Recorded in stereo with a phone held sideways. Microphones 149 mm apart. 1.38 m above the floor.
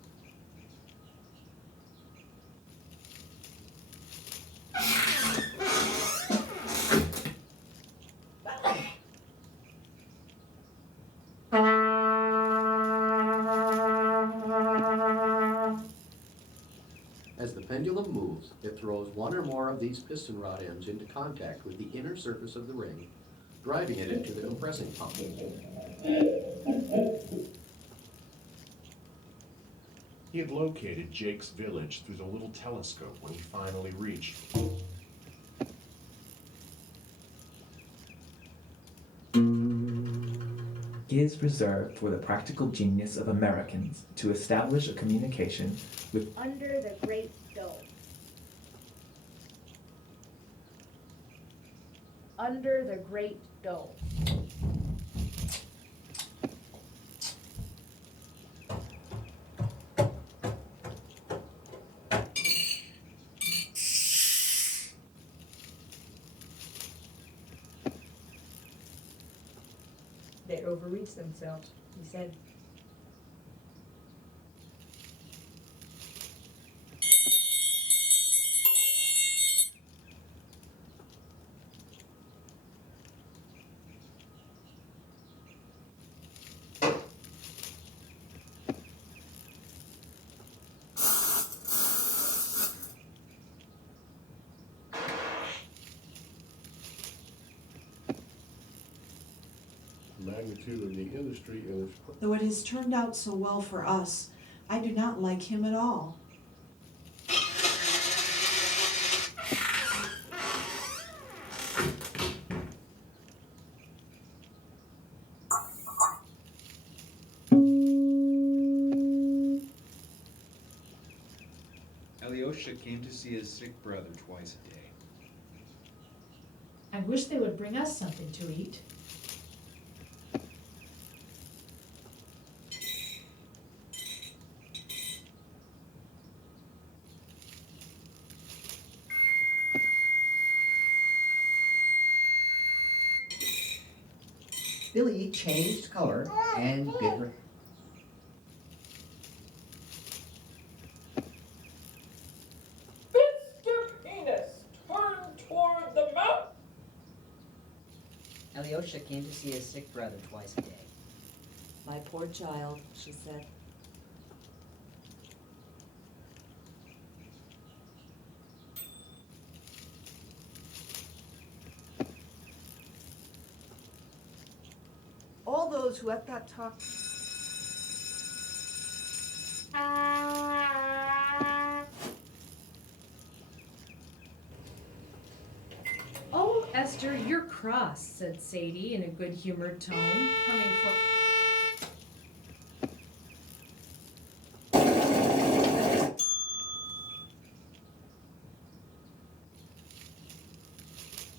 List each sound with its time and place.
4.7 s a cupboard door: 25° left (ahead or behind), 0.7 m
6.3 s a snare drum: 45° left (ahead or behind), 1.2 m
8.4 s a sneeze: 30° left (ahead or behind), 0.5 m
11.5 s a trumpet: 35° right (ahead or behind), 1.2 m
17.4 s a man speaking: 35° right (ahead or behind), 0.9 m
24.1 s laughter: 35° right (ahead or behind), 1.4 m
30.3 s a man speaking: 45° right (ahead or behind), 0.7 m
34.5 s tapping: 5° left (ahead or behind), 1.6 m
39.3 s a guitar: 40° left (ahead or behind), 1.6 m
41.1 s a man speaking: 85° left, 0.6 m
46.4 s a woman speaking: 60° right (ahead or behind), 0.6 m
52.4 s a woman speaking: 5° right (ahead or behind), 0.6 m
54.0 s chewing: 35° left (ahead or behind), 1.8 m
58.7 s running footsteps: 20° right (ahead or behind), 1.6 m; by 62.2 s 35° left (ahead or behind), 1.6 m
62.4 s a dropped coin: 10° left (ahead or behind), 1.5 m
63.8 s a hiss: 55° right (ahead or behind), 0.7 m
70.5 s a woman speaking: 20° left (ahead or behind), 1.1 m
77.0 s a bell: 35° right (ahead or behind), 0.5 m
78.6 s a chime: 10° right (ahead or behind), 1.3 m
86.8 s a gunshot: 50° left (ahead or behind), 1.5 m
91.0 s a splash: 20° left (ahead or behind), 0.9 m
94.9 s a gunshot: 20° right (ahead or behind), 0.8 m
100.2 s a man speaking: 20° right (ahead or behind), 1.1 m
102.2 s a woman speaking: 50° left (ahead or behind), 1.1 m
107.3 s a blender: 50° left (ahead or behind), 0.6 m
109.4 s a cupboard door: 5° left (ahead or behind), 0.5 m
115.5 s knocking: 70° left (ahead or behind), 1.0 m
117.5 s a guitar: 60° left (ahead or behind), 1.3 m
122.2 s a man speaking: 80° left, 0.7 m
126.9 s a woman speaking: 50° left (ahead or behind), 1.6 m
132.7 s a dropped coin: 45° left (ahead or behind), 1.4 m
139.1 s a flute: 5° left (ahead or behind), 0.8 m
143.3 s a dropped coin: 30° left (ahead or behind), 1.0 m
144.9 s a man speaking: 40° right (ahead or behind), 1.0 m
146.2 s a child speaking: 30° left (ahead or behind), 0.7 m
153.1 s a shout: 55° left (ahead or behind), 0.9 m
158.5 s a man speaking: 25° left (ahead or behind), 0.8 m
161.8 s a woman speaking: 40° right (ahead or behind), 0.5 m
168.8 s a microwave: 40° right (ahead or behind), 1.3 m
175.5 s a woman speaking: 5° right (ahead or behind), 0.6 m
176.8 s a bell: 25° left (ahead or behind), 0.7 m
179.7 s a trumpet: 40° left (ahead or behind), 1.8 m
181.9 s a whoosh: 25° left (ahead or behind), 1.5 m
184.5 s a microwave: 55° right (ahead or behind), 0.8 m
186.3 s a woman speaking: 80° left, 0.6 m
189.9 s a violin: 60° right (ahead or behind), 0.9 m
191.8 s a microwave: 60° right (ahead or behind), 0.5 m
194.7 s boiling: 40° right (ahead or behind), 1.1 m
196.2 s a bell: 45° left (ahead or behind), 1.5 m